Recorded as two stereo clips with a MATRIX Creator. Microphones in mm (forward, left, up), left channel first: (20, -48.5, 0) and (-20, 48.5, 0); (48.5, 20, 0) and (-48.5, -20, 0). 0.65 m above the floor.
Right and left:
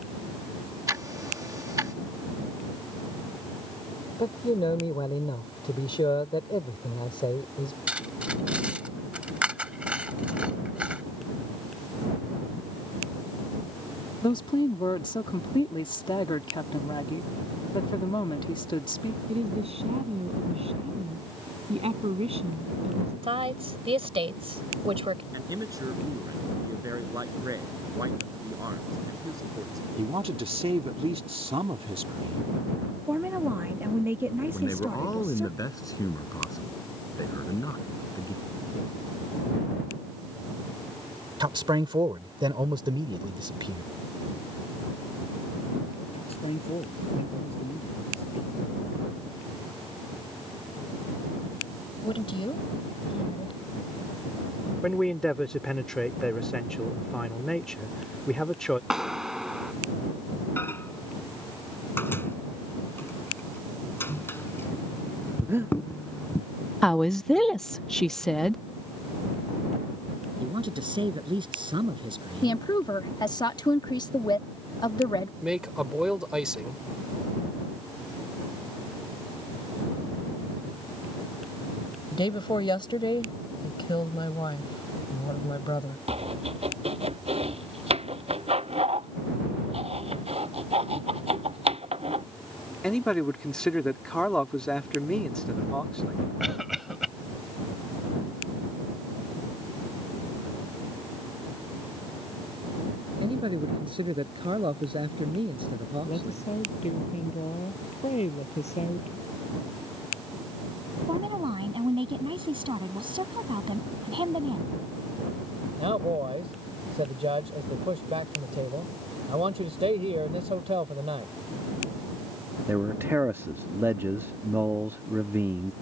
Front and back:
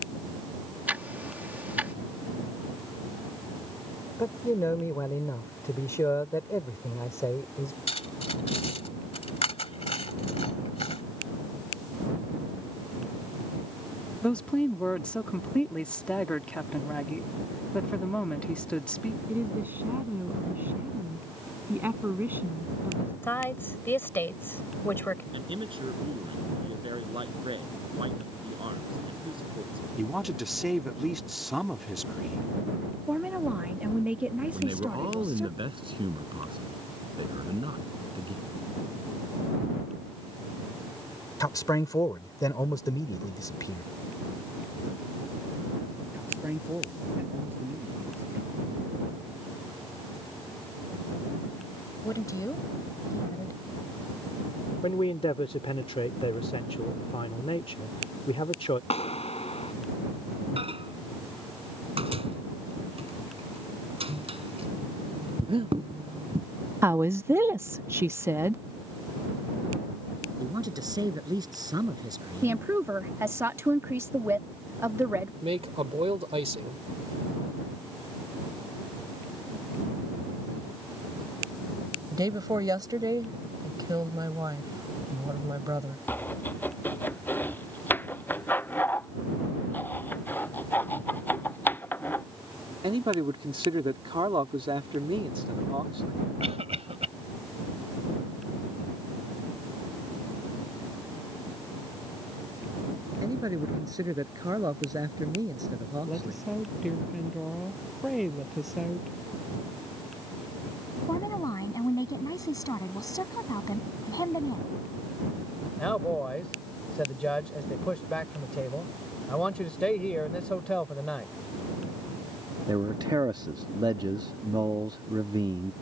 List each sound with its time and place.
0.9 s ticking: 140° left
4.2 s a man speaking: 35° right
7.9 s cutlery clinking: 35° left
14.2 s a woman speaking: 55° right
19.3 s a woman speaking: 130° left
23.2 s a woman speaking: 90° left
25.3 s a man speaking: 170° left
30.0 s a woman speaking: 115° left
33.1 s a woman speaking: 145° left
34.5 s a man speaking: 120° right
41.4 s a man speaking: 75° left
46.1 s a man speaking: 90° right
52.0 s a woman speaking: 35° right
54.8 s a man speaking: 15° left
58.9 s a clap: 25° left
60.6 s a microwave: 135° right
65.4 s breathing: straight behind
66.8 s a woman speaking: 145° right
70.4 s a woman speaking: 150° left
72.4 s a woman speaking: 100° right
75.4 s a man speaking: 165° right
82.1 s a woman speaking: 105° right
86.1 s chopping: 95° left
92.8 s a man speaking: 150° right
96.4 s a cough: 160° right
103.2 s a man speaking: 150° left
106.0 s a woman speaking: 70° right
111.1 s a woman speaking: 75° left
115.8 s a man speaking: 105° left
122.7 s a man speaking: 175° left